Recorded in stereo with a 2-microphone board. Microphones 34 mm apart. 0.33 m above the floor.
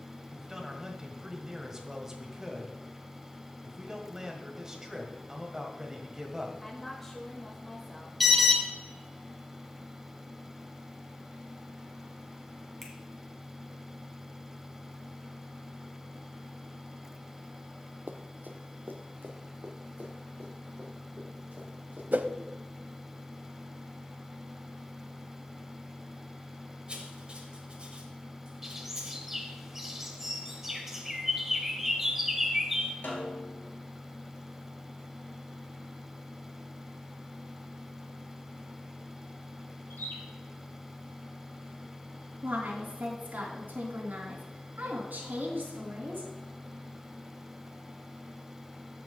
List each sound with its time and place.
0.3 s a man speaking: 20° right (ahead or behind), 1.6 m
6.6 s a woman speaking: 10° left (ahead or behind), 0.8 m
8.2 s an alarm: 5° left (ahead or behind), 1.5 m
12.8 s a finger snap: 5° left (ahead or behind), 1.7 m
18.1 s running footsteps: 70° right (ahead or behind), 0.7 m; by 22.0 s 55° right (ahead or behind), 4 m
22.1 s a whoosh: 60° right (ahead or behind), 0.5 m
26.9 s writing: 35° right (ahead or behind), 1.6 m
28.6 s a bird: 10° right (ahead or behind), 1.0 m
33.0 s a snare drum: 70° left (ahead or behind), 3 m
39.9 s a bird: 70° left (ahead or behind), 2.5 m
42.4 s a woman speaking: 65° right (ahead or behind), 3.5 m